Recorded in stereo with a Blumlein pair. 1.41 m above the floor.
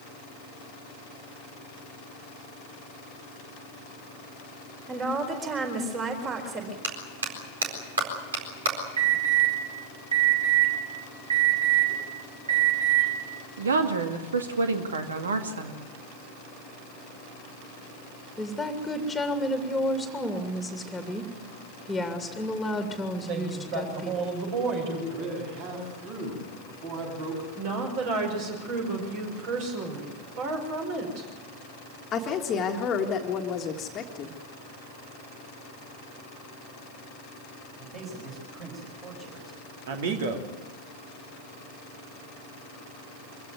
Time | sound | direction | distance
4.9 | a woman speaking | 25° right | 4.5 m
6.8 | a clap | 65° right | 4 m
9.0 | an alarm | 65° right | 9 m
13.6 | a woman speaking | 70° right | 2 m
18.4 | a woman speaking | straight ahead | 2.5 m
23.3 | a woman speaking | 50° right | 7.5 m
25.1 | a man speaking | 50° right | 8.5 m
27.6 | a woman speaking | 45° right | 5.5 m
32.1 | a woman speaking | 25° left | 1.8 m
37.8 | a man speaking | 30° right | 6 m
39.9 | a man speaking | 55° right | 3 m